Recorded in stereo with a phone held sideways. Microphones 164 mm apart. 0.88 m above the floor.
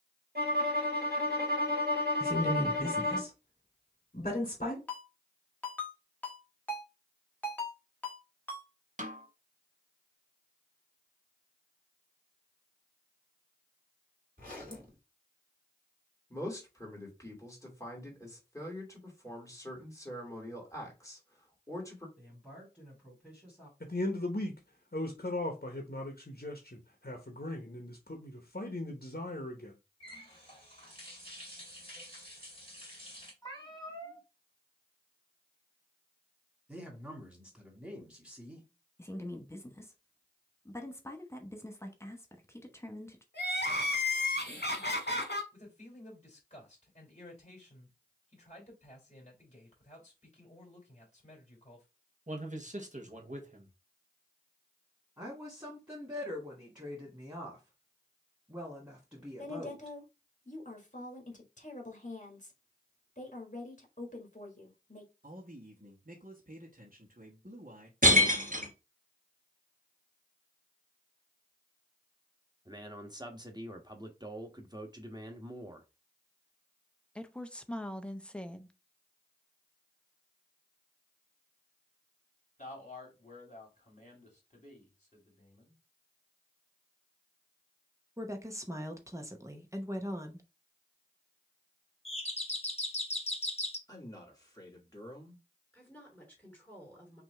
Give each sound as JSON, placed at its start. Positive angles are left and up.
{"t": 0.3, "sound": "a violin", "side_deg": -65, "distance_m": 1.8}
{"t": 2.2, "sound": "a woman speaking", "side_deg": 50, "distance_m": 3.0}
{"t": 4.9, "sound": "a ringtone", "side_deg": 10, "distance_m": 1.9}
{"t": 9.0, "sound": "a snare drum", "side_deg": -45, "distance_m": 1.1}
{"t": 14.4, "sound": "a zipper", "side_deg": -55, "distance_m": 2.5}
{"t": 16.3, "sound": "a man speaking", "side_deg": 20, "distance_m": 2.5}
{"t": 22.2, "sound": "a man speaking", "side_deg": 5, "distance_m": 2.5}
{"t": 23.8, "sound": "a man speaking", "side_deg": 60, "distance_m": 0.9}
{"t": 30.0, "sound": "a running tap", "side_deg": 30, "distance_m": 2.5}
{"t": 33.4, "sound": "a cat meowing", "side_deg": 25, "distance_m": 3.0}
{"t": 36.7, "sound": "a man speaking", "side_deg": -5, "distance_m": 2.0}
{"t": 39.0, "sound": "a woman speaking", "side_deg": 15, "distance_m": 1.1}
{"t": 43.3, "sound": "crying", "side_deg": 75, "distance_m": 1.4}
{"t": 45.5, "sound": "a man speaking", "side_deg": 45, "distance_m": 3.0}
{"t": 52.3, "sound": "a man speaking", "side_deg": -45, "distance_m": 1.3}
{"t": 55.2, "sound": "a woman speaking", "side_deg": -20, "distance_m": 2.0}
{"t": 59.4, "sound": "a woman speaking", "side_deg": 45, "distance_m": 1.8}
{"t": 65.2, "sound": "a man speaking", "side_deg": -55, "distance_m": 1.1}
{"t": 68.0, "sound": "breaking glass", "side_deg": -50, "distance_m": 1.3}
{"t": 72.7, "sound": "a man speaking", "side_deg": -25, "distance_m": 1.0}
{"t": 77.2, "sound": "a woman speaking", "side_deg": 5, "distance_m": 0.6}
{"t": 82.6, "sound": "a man speaking", "side_deg": 45, "distance_m": 2.5}
{"t": 88.2, "sound": "a woman speaking", "side_deg": -15, "distance_m": 0.9}
{"t": 92.0, "sound": "a doorbell", "side_deg": 35, "distance_m": 0.9}
{"t": 93.9, "sound": "a man speaking", "side_deg": 20, "distance_m": 2.5}
{"t": 95.7, "sound": "a woman speaking", "side_deg": 10, "distance_m": 3.0}